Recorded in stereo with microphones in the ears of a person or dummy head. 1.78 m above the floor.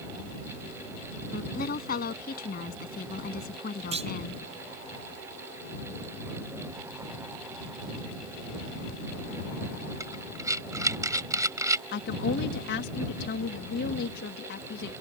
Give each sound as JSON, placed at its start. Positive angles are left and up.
{"t": 1.3, "sound": "a woman speaking", "side_deg": 55}
{"t": 3.9, "sound": "a clunk", "side_deg": -35}
{"t": 10.0, "sound": "breathing", "side_deg": -15}
{"t": 11.9, "sound": "a woman speaking", "side_deg": 70}